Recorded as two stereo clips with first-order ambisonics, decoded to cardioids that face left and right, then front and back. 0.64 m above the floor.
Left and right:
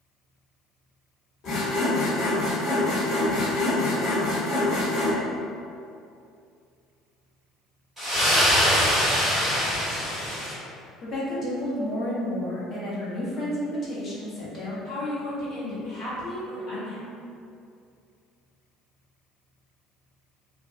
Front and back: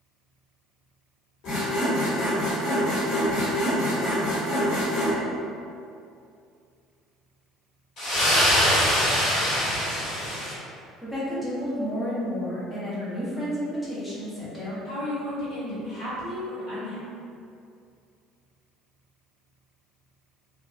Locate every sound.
1.4 s sawing: 40° left, 1.0 m
8.0 s a splash: 15° right, 1.6 m
11.0 s a woman speaking: 70° left, 0.5 m
14.8 s a woman speaking: 30° left, 1.7 m